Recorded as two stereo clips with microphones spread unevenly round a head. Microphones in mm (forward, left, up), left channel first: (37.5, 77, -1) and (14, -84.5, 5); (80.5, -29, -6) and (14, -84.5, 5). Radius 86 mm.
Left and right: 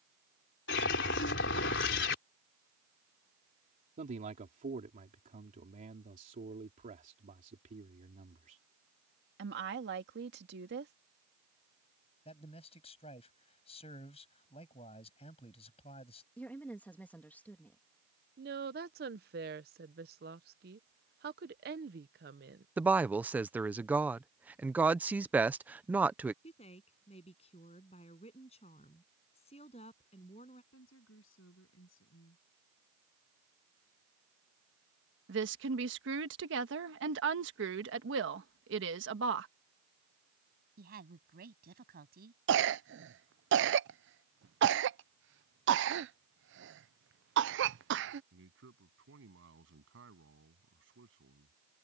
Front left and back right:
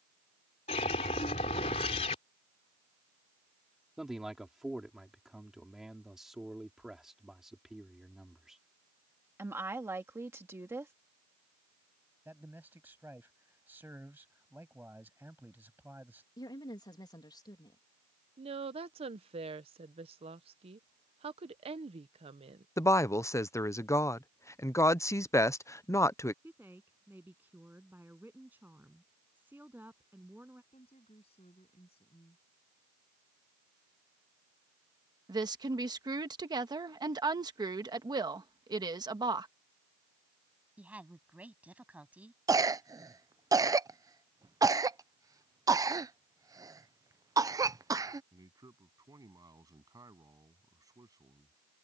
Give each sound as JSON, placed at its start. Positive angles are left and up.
{"t": 0.7, "sound": "a whoosh", "azimuth_deg": 70}
{"t": 4.0, "sound": "a man speaking", "azimuth_deg": -55}
{"t": 9.4, "sound": "a woman speaking", "azimuth_deg": -80}
{"t": 12.2, "sound": "a man speaking", "azimuth_deg": 140}
{"t": 16.4, "sound": "a woman speaking", "azimuth_deg": 0}
{"t": 18.4, "sound": "a woman speaking", "azimuth_deg": -140}
{"t": 22.8, "sound": "a woman speaking", "azimuth_deg": -15}
{"t": 26.4, "sound": "a woman speaking", "azimuth_deg": 140}
{"t": 30.7, "sound": "a woman speaking", "azimuth_deg": 85}
{"t": 35.3, "sound": "a woman speaking", "azimuth_deg": -105}
{"t": 40.8, "sound": "a woman speaking", "azimuth_deg": -65}
{"t": 42.5, "sound": "a cough", "azimuth_deg": -90}
{"t": 48.3, "sound": "a man speaking", "azimuth_deg": -95}